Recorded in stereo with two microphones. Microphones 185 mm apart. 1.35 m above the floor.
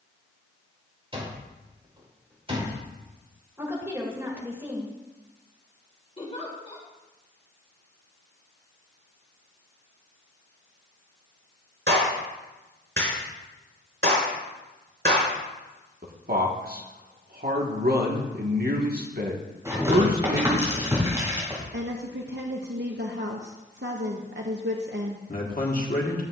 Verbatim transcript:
Uncle Peter was not to be seen. The fox, hard run and nearly sped, burst in. And as he pretended to leave the house, Savin, at his wit's end, I plunged right into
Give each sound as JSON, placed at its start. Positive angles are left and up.
{"t": 1.1, "sound": "an alarm clock", "side_deg": -30, "distance_m": 3.5}
{"t": 3.6, "sound": "a woman speaking", "side_deg": -15, "distance_m": 2.0}
{"t": 6.2, "sound": "a giggle", "side_deg": 35, "distance_m": 2.5}
{"t": 11.9, "sound": "a clap", "side_deg": -85, "distance_m": 4.0}
{"t": 16.0, "sound": "a man speaking", "side_deg": -55, "distance_m": 1.3}
{"t": 19.6, "sound": "tearing paper", "side_deg": -15, "distance_m": 3.5}
{"t": 21.7, "sound": "a woman speaking", "side_deg": -70, "distance_m": 0.8}
{"t": 25.3, "sound": "a man speaking", "side_deg": 55, "distance_m": 1.3}